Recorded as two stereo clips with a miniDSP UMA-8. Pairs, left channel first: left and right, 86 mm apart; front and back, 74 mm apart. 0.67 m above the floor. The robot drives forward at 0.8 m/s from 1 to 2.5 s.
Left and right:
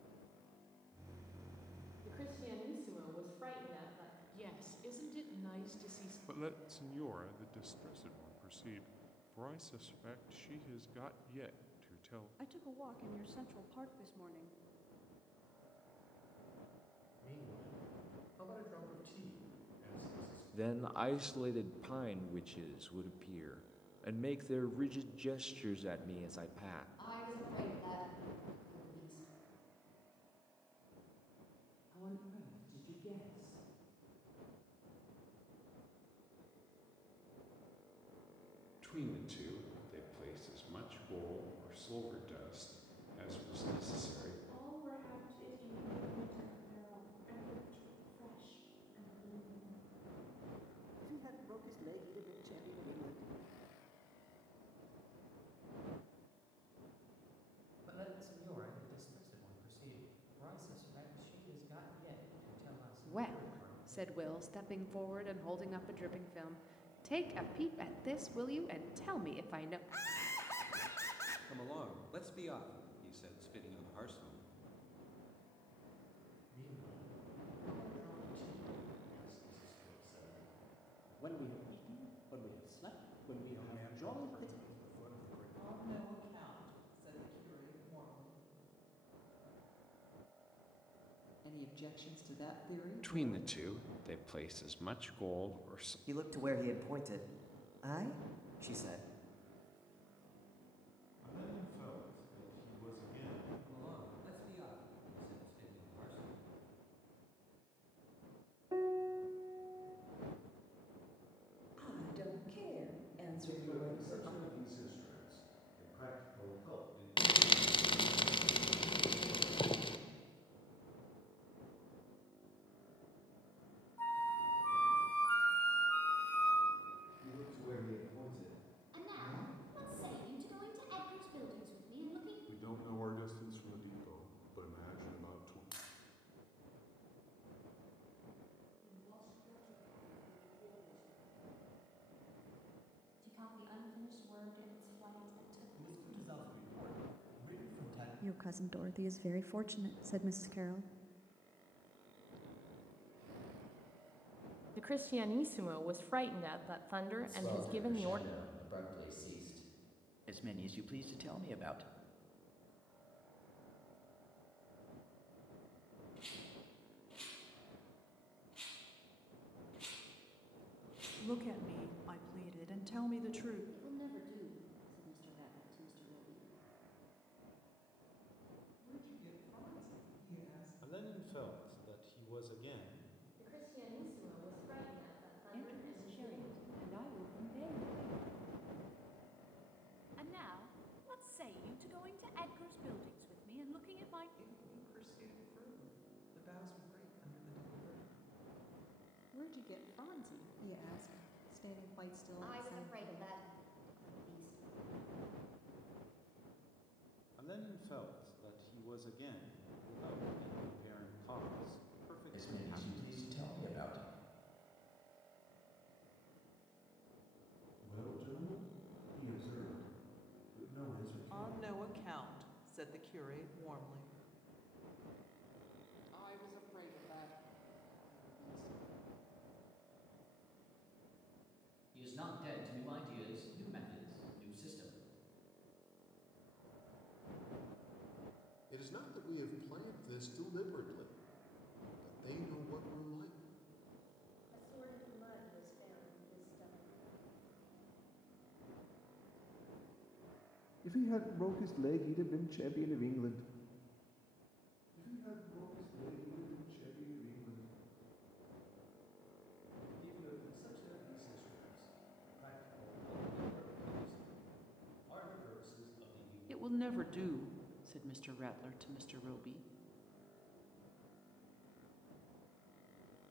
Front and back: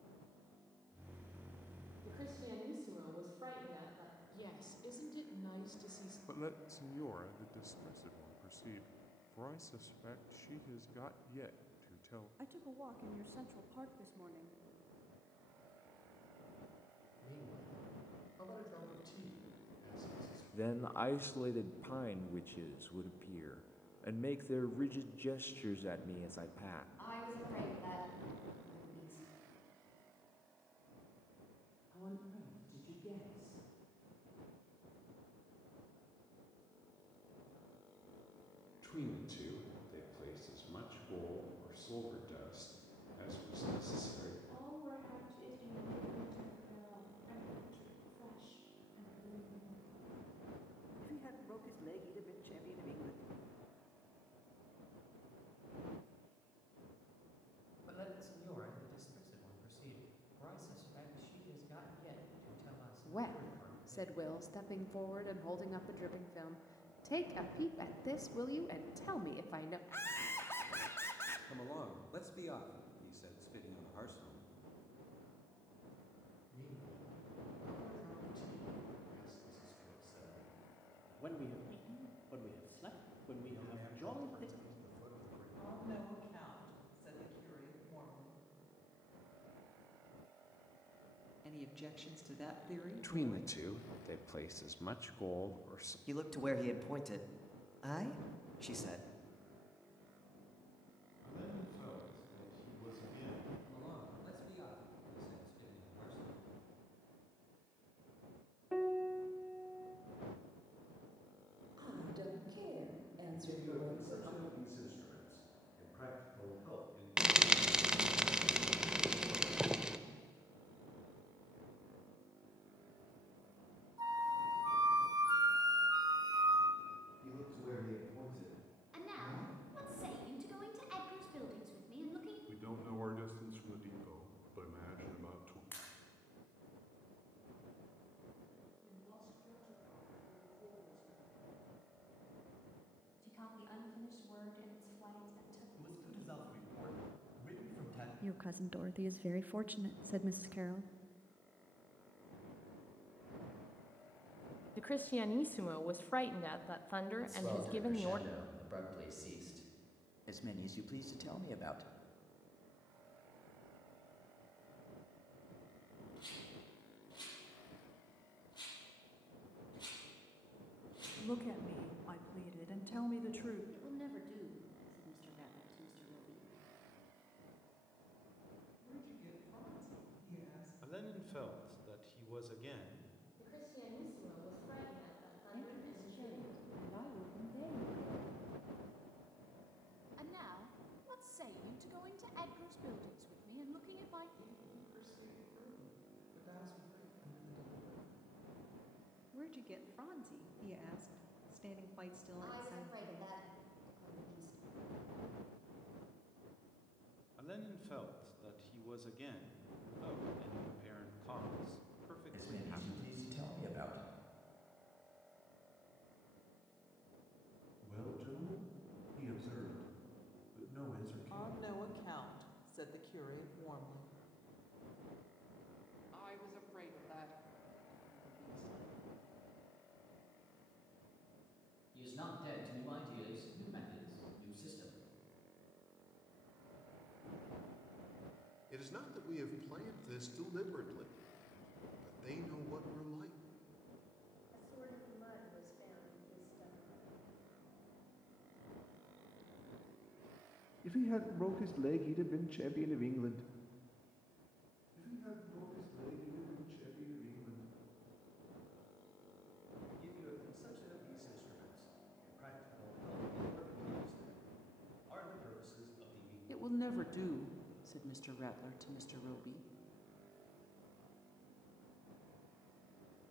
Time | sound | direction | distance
2.0 | a woman speaking | 160° right | 1.6 m
4.3 | a woman speaking | 10° left | 2 m
6.3 | a man speaking | 10° right | 0.6 m
12.4 | a woman speaking | 160° right | 1.0 m
17.2 | a man speaking | 20° left | 3.5 m
20.5 | a man speaking | 15° right | 0.6 m
27.0 | a woman speaking | 60° left | 4.5 m
31.9 | a woman speaking | 45° left | 1.9 m
38.8 | a man speaking | 5° right | 1.6 m
44.5 | a woman speaking | 20° left | 8.5 m
51.0 | a man speaking | 55° right | 1.5 m
57.9 | a man speaking | 40° right | 3.5 m
63.0 | a woman speaking | 10° right | 1.0 m
69.9 | laughter | 45° left | 1.1 m
71.5 | a man speaking | 10° left | 1.5 m
76.5 | a man speaking | 15° left | 5 m
81.1 | a man speaking | 60° left | 1.3 m
83.5 | a man speaking | 145° left | 2.5 m
85.6 | a woman speaking | 65° right | 4 m
91.4 | a woman speaking | 95° left | 1.2 m
93.0 | a man speaking | 5° left | 0.7 m
96.1 | a man speaking | 85° right | 1.1 m
101.2 | a man speaking | 25° left | 4.5 m
103.6 | a man speaking | 25° right | 4.5 m
108.7 | a piano | 95° right | 1.2 m
111.8 | a woman speaking | 170° left | 3.5 m
113.3 | a man speaking | 55° left | 6.5 m
117.2 | frying | 100° left | 0.7 m
124.0 | a flute | 155° left | 1.5 m
127.2 | a man speaking | 80° left | 6.5 m
128.9 | a woman speaking | 100° right | 2 m
132.5 | a man speaking | 120° left | 1.9 m
135.7 | a pop | 60° left | 4.5 m
138.8 | a woman speaking | 85° left | 8.5 m
143.2 | a woman speaking | 45° right | 5 m
145.8 | a man speaking | 65° right | 4.5 m
148.2 | a woman speaking | 125° right | 0.6 m
154.8 | a woman speaking | 45° right | 0.7 m
157.2 | a man speaking | 95° left | 3.5 m
160.3 | a man speaking | 20° right | 1.1 m
166.2 | a rattle | 10° left | 7 m
171.2 | a woman speaking | 10° right | 1.1 m
173.7 | a woman speaking | 95° right | 1.6 m
178.8 | a woman speaking | 45° left | 5.5 m
180.8 | a man speaking | 85° left | 1.8 m
183.4 | a woman speaking | 30° right | 2.5 m
185.5 | a woman speaking | 10° right | 1.2 m
190.2 | a woman speaking | 155° right | 1.0 m
194.4 | a woman speaking | 175° right | 3.5 m
199.3 | a woman speaking | 110° left | 1.1 m
202.4 | a woman speaking | 165° right | 3 m
207.4 | a man speaking | 80° left | 1.5 m
212.3 | a man speaking | 125° left | 3 m
217.8 | a man speaking | 95° left | 4 m
221.3 | a woman speaking | 10° right | 1.4 m
226.1 | a woman speaking | 75° left | 1.9 m
231.9 | a man speaking | 10° right | 6 m
238.7 | a man speaking | 95° left | 1.8 m
244.5 | a woman speaking | 45° left | 3.5 m
250.8 | a man speaking | 70° left | 0.7 m
254.9 | a man speaking | 95° left | 8.5 m
259.9 | a man speaking | 85° left | 4.5 m
266.5 | a woman speaking | 15° right | 1.1 m